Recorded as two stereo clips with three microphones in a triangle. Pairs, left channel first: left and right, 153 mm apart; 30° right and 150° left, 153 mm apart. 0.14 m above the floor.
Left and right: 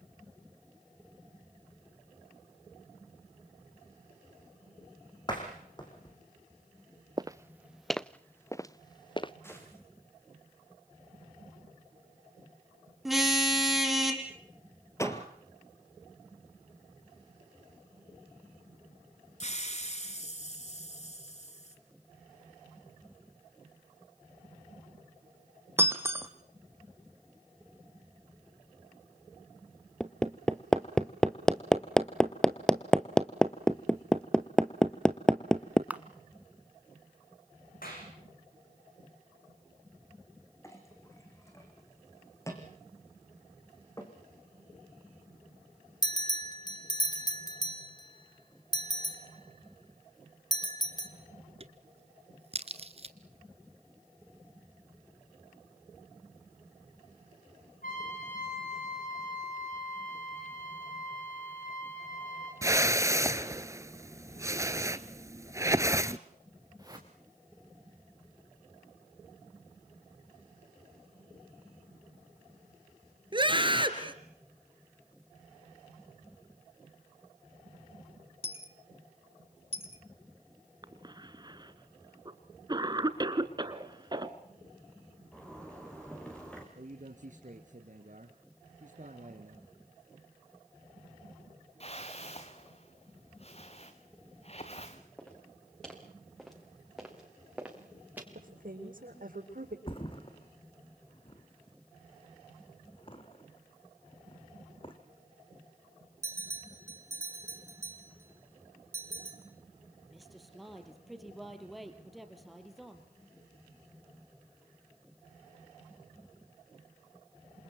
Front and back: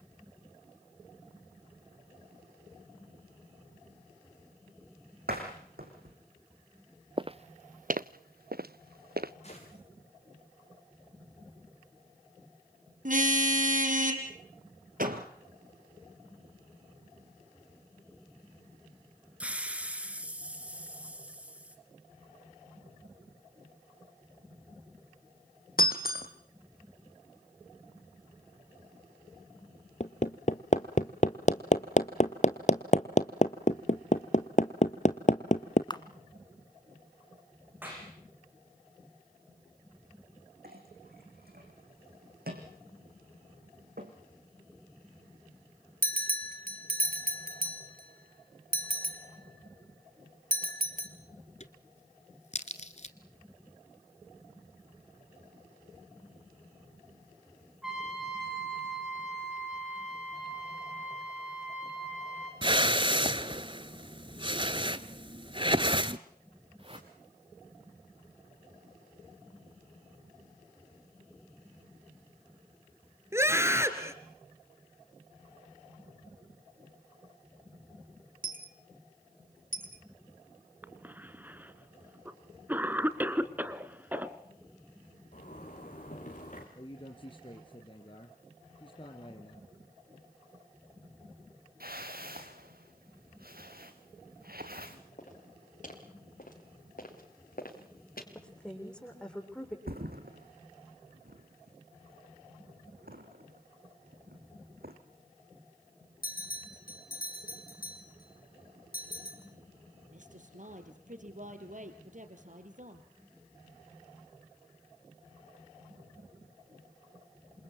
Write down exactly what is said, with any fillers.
State, said Dengar. He's gone right now. Things are ever grouping. Mister Slide is pretty wide awake, whatever side he's on.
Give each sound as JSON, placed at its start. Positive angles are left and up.
{"t": 5.3, "sound": "a door slam", "azimuth_deg": 150, "distance_m": 6.5}
{"t": 7.2, "sound": "footsteps", "azimuth_deg": -150, "distance_m": 0.7}
{"t": 9.4, "sound": "a gunshot", "azimuth_deg": 15, "distance_m": 7.0}
{"t": 13.1, "sound": "a car horn", "azimuth_deg": 180, "distance_m": 2.5}
{"t": 15.0, "sound": "a door slam", "azimuth_deg": 160, "distance_m": 2.5}
{"t": 19.4, "sound": "a hiss", "azimuth_deg": 70, "distance_m": 2.5}
{"t": 25.8, "sound": "breaking glass", "azimuth_deg": -15, "distance_m": 2.0}
{"t": 30.0, "sound": "hammering", "azimuth_deg": 5, "distance_m": 1.1}
{"t": 35.9, "sound": "a camera shutter", "azimuth_deg": -20, "distance_m": 1.6}
{"t": 37.8, "sound": "a clap", "azimuth_deg": 70, "distance_m": 9.5}
{"t": 40.6, "sound": "a clink", "azimuth_deg": 160, "distance_m": 5.0}
{"t": 46.0, "sound": "a bell", "azimuth_deg": 150, "distance_m": 2.5}
{"t": 51.6, "sound": "a crack", "azimuth_deg": -55, "distance_m": 1.5}
{"t": 57.8, "sound": "a trumpet", "azimuth_deg": 65, "distance_m": 7.0}
{"t": 62.6, "sound": "a whoosh", "azimuth_deg": -155, "distance_m": 0.8}
{"t": 66.8, "sound": "a whoosh", "azimuth_deg": -155, "distance_m": 4.0}
{"t": 73.3, "sound": "a scream", "azimuth_deg": -140, "distance_m": 3.0}
{"t": 78.4, "sound": "a dropped coin", "azimuth_deg": 135, "distance_m": 1.1}
{"t": 80.8, "sound": "a cough", "azimuth_deg": -135, "distance_m": 1.7}
{"t": 85.3, "sound": "a zipper", "azimuth_deg": 5, "distance_m": 6.0}
{"t": 86.8, "sound": "a man speaking", "azimuth_deg": -80, "distance_m": 2.5}
{"t": 91.8, "sound": "a whoosh", "azimuth_deg": 135, "distance_m": 3.5}
{"t": 95.2, "sound": "footsteps", "azimuth_deg": 10, "distance_m": 8.0}
{"t": 98.3, "sound": "a woman speaking", "azimuth_deg": -115, "distance_m": 7.5}
{"t": 99.9, "sound": "a thud", "azimuth_deg": 145, "distance_m": 3.0}
{"t": 106.2, "sound": "a bell", "azimuth_deg": -15, "distance_m": 6.0}
{"t": 110.1, "sound": "a woman speaking", "azimuth_deg": 180, "distance_m": 3.0}